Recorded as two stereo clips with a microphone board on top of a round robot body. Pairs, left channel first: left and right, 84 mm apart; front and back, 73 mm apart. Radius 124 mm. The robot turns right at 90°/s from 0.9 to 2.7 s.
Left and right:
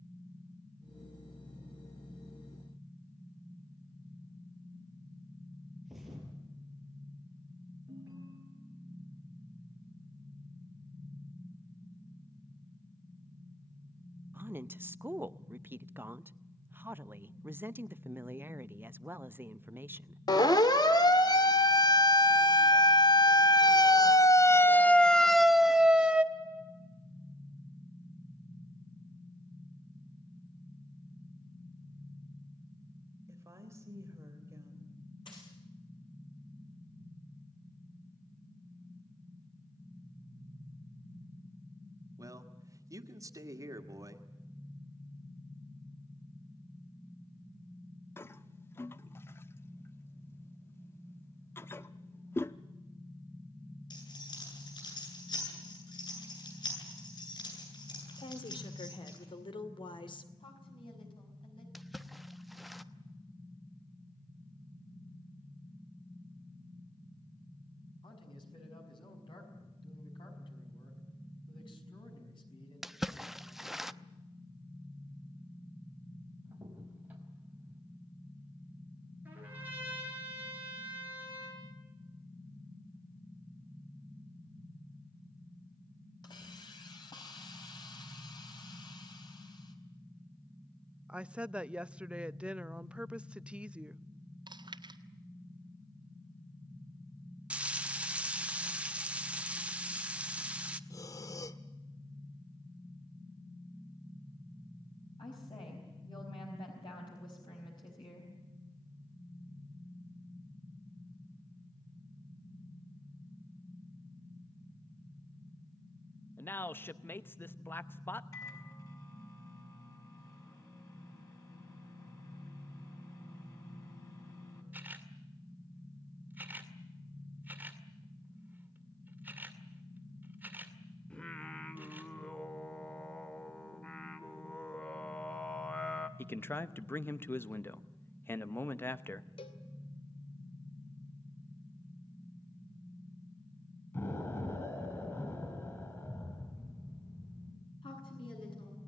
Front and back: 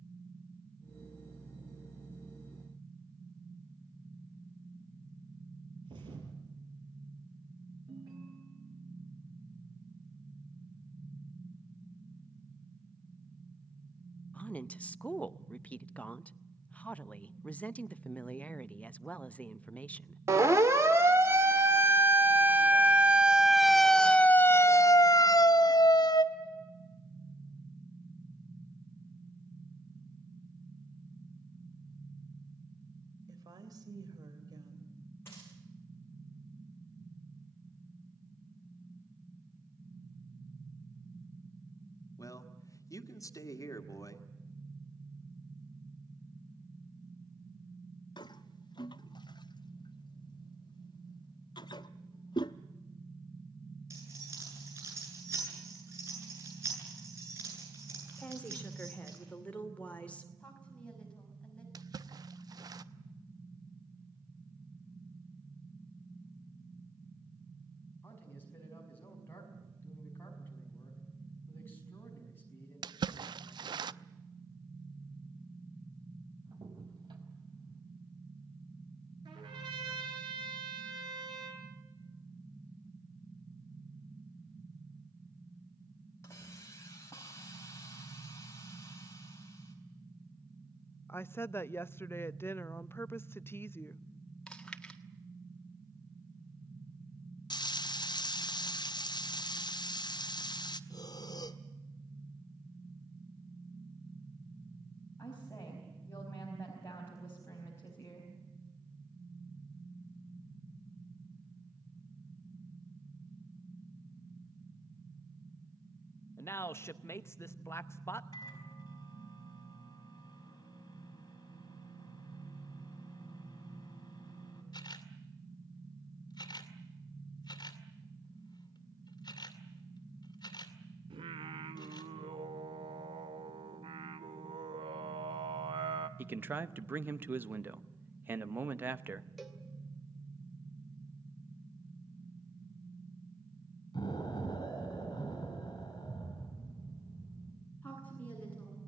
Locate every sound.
5.8 s a thud: straight behind, 6.5 m
7.9 s a ringtone: 150° right, 10 m
14.3 s a woman speaking: 55° right, 0.7 m
20.3 s a siren: 130° left, 2 m; by 26.2 s 15° right, 1.1 m
33.3 s a woman speaking: 145° right, 3.5 m
35.2 s a dropped coin: 60° left, 6.5 m
42.2 s a man speaking: 40° right, 1.9 m
48.2 s a toilet flushing: 25° left, 0.6 m
53.9 s keys jangling: 125° left, 8.5 m
58.2 s a woman speaking: 75° left, 2.5 m
60.4 s a woman speaking: 75° left, 6.5 m
61.8 s a splash: straight behind, 1.2 m
68.0 s a man speaking: 65° left, 5.5 m
72.8 s a splash: 175° right, 0.7 m
76.5 s a crack: 160° right, 5 m
79.2 s a trumpet: 160° right, 9 m
86.2 s a hiss: 55° left, 4 m
91.1 s a woman speaking: 25° right, 0.6 m
94.5 s chewing: 75° right, 1.9 m
97.5 s frying: 15° right, 1.1 m
100.9 s breathing: 40° left, 1.0 m
105.2 s a woman speaking: 60° left, 4.5 m
116.4 s a man speaking: 35° left, 0.9 m
118.3 s a microwave: 40° left, 5 m
124.7 s a camera shutter: 20° right, 2 m
131.1 s singing: 170° left, 0.7 m
136.2 s a man speaking: 135° left, 1.1 m
139.4 s a cowbell: 90° left, 2.5 m
143.9 s an explosion: 30° left, 5.5 m
147.8 s a woman speaking: 70° left, 10 m